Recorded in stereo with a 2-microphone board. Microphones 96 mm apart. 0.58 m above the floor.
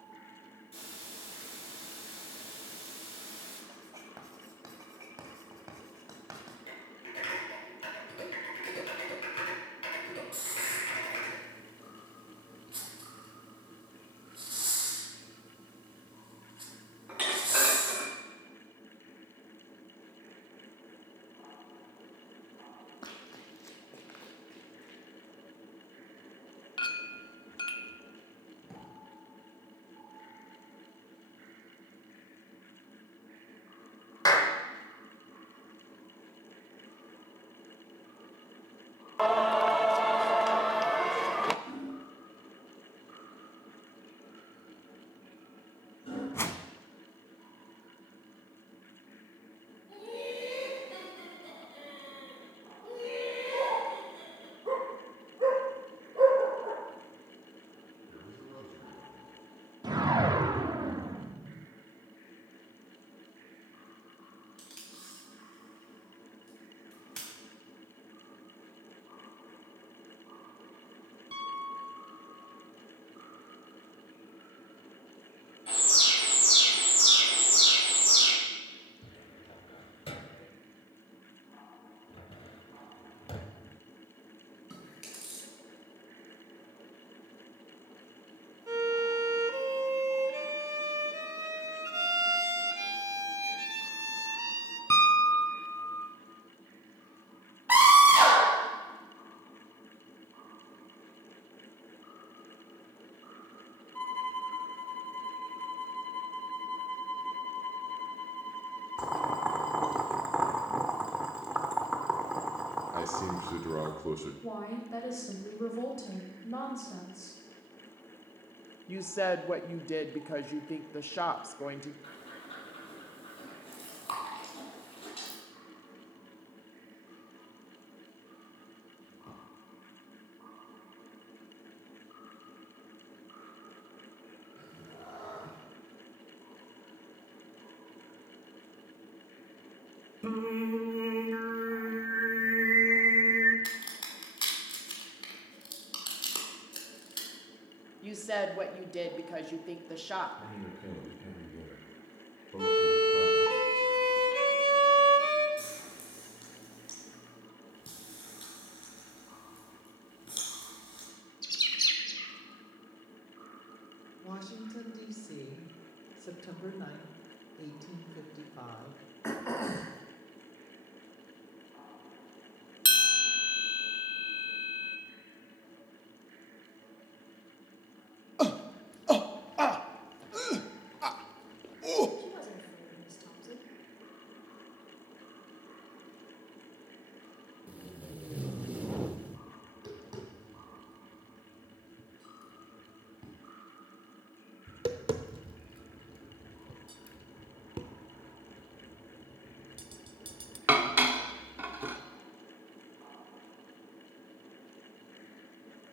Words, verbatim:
I seem to draw closer. Why, that is simply revolting. Nonsense. You said what you did because you think the shop's going to... You said what you did because you think the shop. Washington, D C, September ninth, eighteen fifty-five.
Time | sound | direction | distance
0.7 | a hiss | 85° left | 6 m
3.7 | writing | 40° right (ahead or behind) | 2 m
6.7 | typing on a keyboard | 70° left (ahead or behind) | 5.5 m
10.3 | a hiss | 65° right (ahead or behind) | 2.5 m
17.1 | dishes clattering | 20° right (ahead or behind) | 4 m
23.0 | running footsteps | 50° left (ahead or behind) | 2 m
26.8 | a clink | 55° left (ahead or behind) | 0.7 m
28.6 | a drawer | 5° right (ahead or behind) | 4 m
34.2 | a clap | 40° left (ahead or behind) | 1.4 m
39.2 | singing | centre (ahead or behind) | 0.6 m
41.6 | hammering | 80° left | 5 m
46.3 | a whoosh | 25° left (ahead or behind) | 0.7 m
49.9 | laughter | 50° left (ahead or behind) | 5.5 m
53.5 | a dog barking | 55° right (ahead or behind) | 3.5 m
58.1 | a man speaking | 80° right | 5.5 m
59.8 | a whoosh | 45° right (ahead or behind) | 0.7 m
64.6 | tape being pulled | 5° left (ahead or behind) | 4.5 m
71.3 | a piano | 75° right (ahead or behind) | 0.9 m
75.7 | an alarm | 75° left (ahead or behind) | 4.5 m
79.0 | a cupboard door | 75° left (ahead or behind) | 0.9 m
84.7 | chewing | centre (ahead or behind) | 4.5 m
88.7 | a violin | 35° right (ahead or behind) | 1.2 m
94.9 | a piano | 25° left (ahead or behind) | 1.4 m
97.7 | a scream | 20° right (ahead or behind) | 3.5 m
104.0 | a violin | 20° left (ahead or behind) | 0.8 m
109.0 | boiling | 10° right (ahead or behind) | 1.1 m
112.9 | a man speaking | 30° right (ahead or behind) | 1.2 m
114.4 | a woman speaking | 35° left (ahead or behind) | 2 m
118.9 | a woman speaking | 25° left (ahead or behind) | 0.6 m
122.0 | breathing | 80° left | 3 m
129.0 | a crack | 50° left (ahead or behind) | 5 m
134.6 | a cat meowing | 80° left | 5 m
140.2 | singing | 30° right (ahead or behind) | 1.4 m
143.6 | a crack | 55° left (ahead or behind) | 2.0 m
148.0 | a woman speaking | centre (ahead or behind) | 1.2 m
150.4 | a man speaking | 15° left (ahead or behind) | 1.9 m
152.6 | a violin | 60° right (ahead or behind) | 1.3 m
155.6 | frying | 60° left (ahead or behind) | 4 m
161.4 | a bird | 45° left (ahead or behind) | 1.0 m
164.2 | a woman speaking | 40° left (ahead or behind) | 1.7 m
169.2 | throat clearing | 25° left (ahead or behind) | 1.2 m
172.8 | a bell | 55° left (ahead or behind) | 0.9 m
178.4 | a shout | centre (ahead or behind) | 0.7 m
182.2 | a woman speaking | 50° left (ahead or behind) | 1.9 m
187.7 | tape being pulled | 15° right (ahead or behind) | 0.7 m
189.6 | tapping | 45° right (ahead or behind) | 2.5 m
194.7 | tapping | 60° right (ahead or behind) | 0.7 m
200.7 | dishes clattering | 20° right (ahead or behind) | 0.8 m